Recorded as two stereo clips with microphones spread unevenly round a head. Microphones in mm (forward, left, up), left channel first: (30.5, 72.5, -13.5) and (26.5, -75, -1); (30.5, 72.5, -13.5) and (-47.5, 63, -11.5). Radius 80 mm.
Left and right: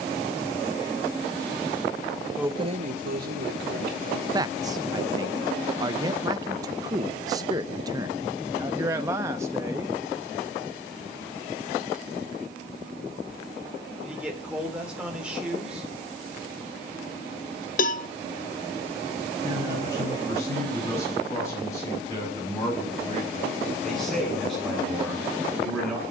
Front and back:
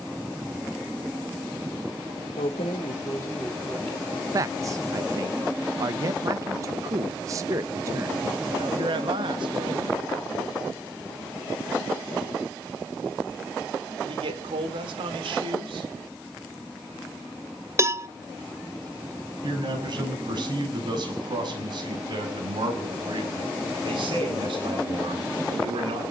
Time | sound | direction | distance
2.4 | keys jangling | 5° right | 0.6 m
4.3 | a man speaking | 155° right | 0.6 m
8.5 | a man speaking | 165° right | 1.1 m
14.0 | a man speaking | 175° right | 3 m
17.8 | a cowbell | 130° left | 0.6 m
19.4 | a man speaking | 160° left | 6.5 m
23.8 | a man speaking | 175° left | 9 m